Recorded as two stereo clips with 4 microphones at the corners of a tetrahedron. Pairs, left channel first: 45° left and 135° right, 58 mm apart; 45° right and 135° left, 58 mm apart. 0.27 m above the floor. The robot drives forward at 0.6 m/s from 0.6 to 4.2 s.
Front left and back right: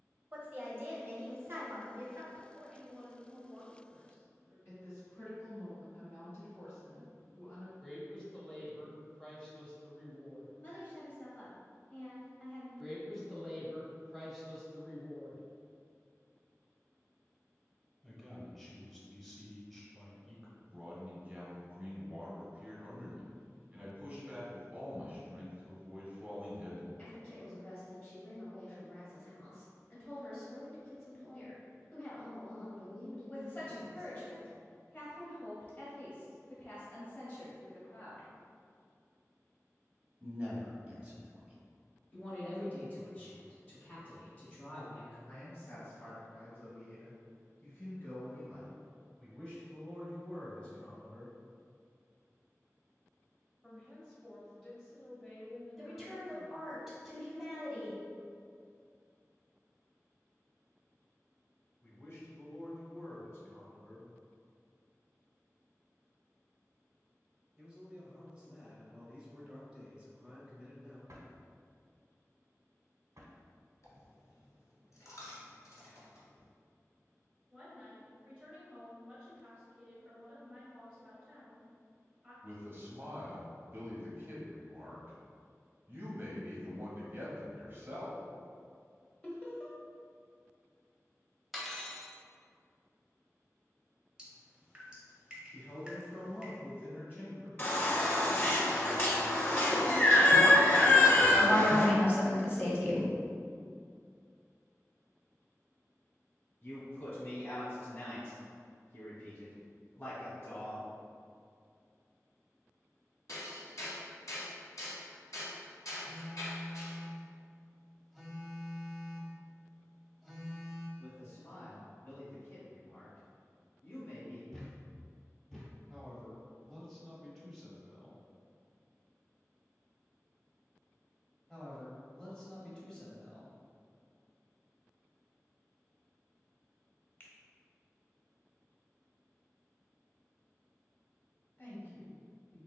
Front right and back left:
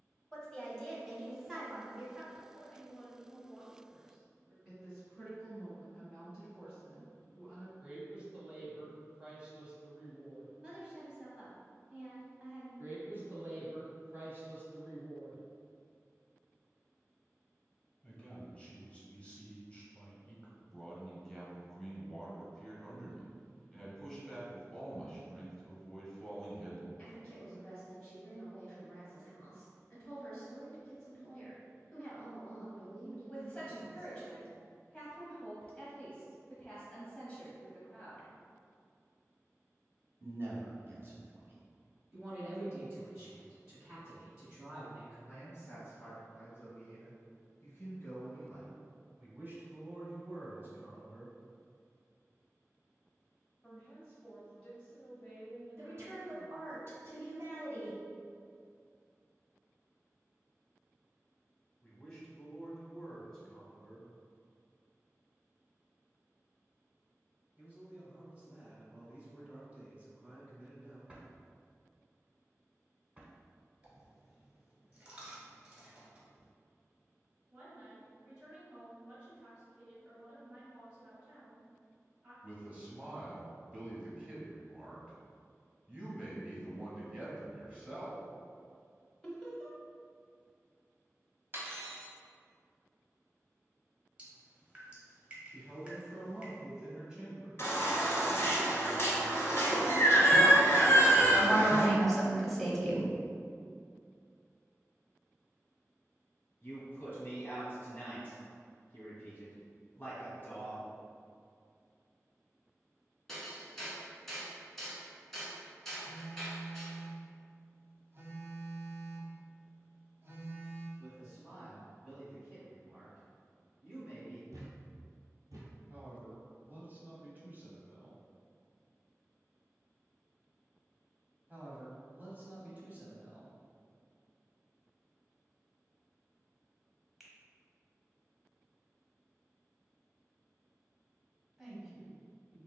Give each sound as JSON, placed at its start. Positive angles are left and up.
{"t": 0.3, "sound": "a woman speaking", "azimuth_deg": -105, "distance_m": 1.0}
{"t": 2.5, "sound": "a woman speaking", "azimuth_deg": -50, "distance_m": 1.1}
{"t": 4.7, "sound": "a woman speaking", "azimuth_deg": 65, "distance_m": 2.0}
{"t": 7.8, "sound": "a woman speaking", "azimuth_deg": 105, "distance_m": 0.9}
{"t": 10.6, "sound": "a woman speaking", "azimuth_deg": 70, "distance_m": 1.6}
{"t": 12.8, "sound": "a woman speaking", "azimuth_deg": 130, "distance_m": 1.2}
{"t": 18.0, "sound": "a man speaking", "azimuth_deg": -35, "distance_m": 1.0}
{"t": 20.6, "sound": "a man speaking", "azimuth_deg": -125, "distance_m": 1.1}
{"t": 27.0, "sound": "a woman speaking", "azimuth_deg": 25, "distance_m": 1.6}
{"t": 33.3, "sound": "a woman speaking", "azimuth_deg": 10, "distance_m": 1.2}
{"t": 40.2, "sound": "a man speaking", "azimuth_deg": 155, "distance_m": 1.4}
{"t": 42.1, "sound": "a man speaking", "azimuth_deg": 75, "distance_m": 1.7}
{"t": 45.3, "sound": "a man speaking", "azimuth_deg": 0, "distance_m": 2.0}
{"t": 49.2, "sound": "a man speaking", "azimuth_deg": 105, "distance_m": 1.8}
{"t": 53.6, "sound": "a woman speaking", "azimuth_deg": 20, "distance_m": 1.5}
{"t": 55.8, "sound": "a woman speaking", "azimuth_deg": 140, "distance_m": 2.0}
{"t": 61.8, "sound": "a man speaking", "azimuth_deg": 30, "distance_m": 1.2}
{"t": 67.6, "sound": "a man speaking", "azimuth_deg": 170, "distance_m": 1.3}
{"t": 71.1, "sound": "a drawer", "azimuth_deg": -160, "distance_m": 0.7}
{"t": 73.8, "sound": "a dropped coin", "azimuth_deg": 65, "distance_m": 1.4}
{"t": 77.5, "sound": "a woman speaking", "azimuth_deg": 170, "distance_m": 1.4}
{"t": 82.4, "sound": "a man speaking", "azimuth_deg": -165, "distance_m": 1.3}
{"t": 89.2, "sound": "laughter", "azimuth_deg": 20, "distance_m": 1.0}
{"t": 91.5, "sound": "cutlery clinking", "azimuth_deg": 135, "distance_m": 0.8}
{"t": 94.2, "sound": "dripping", "azimuth_deg": 175, "distance_m": 1.0}
{"t": 95.5, "sound": "a man speaking", "azimuth_deg": 65, "distance_m": 1.8}
{"t": 97.6, "sound": "a baby crying", "azimuth_deg": -5, "distance_m": 1.1}
{"t": 101.4, "sound": "a woman speaking", "azimuth_deg": 40, "distance_m": 1.1}
{"t": 106.6, "sound": "a man speaking", "azimuth_deg": 0, "distance_m": 1.5}
{"t": 113.3, "sound": "hammering", "azimuth_deg": 40, "distance_m": 1.2}
{"t": 116.0, "sound": "a phone buzzing", "azimuth_deg": 135, "distance_m": 0.7}
{"t": 121.0, "sound": "a man speaking", "azimuth_deg": 55, "distance_m": 1.3}
{"t": 124.5, "sound": "a thud", "azimuth_deg": 130, "distance_m": 1.1}
{"t": 125.9, "sound": "a man speaking", "azimuth_deg": 135, "distance_m": 1.2}
{"t": 131.5, "sound": "a man speaking", "azimuth_deg": 115, "distance_m": 1.2}
{"t": 137.2, "sound": "a finger snap", "azimuth_deg": 50, "distance_m": 0.8}
{"t": 141.6, "sound": "a woman speaking", "azimuth_deg": 55, "distance_m": 1.1}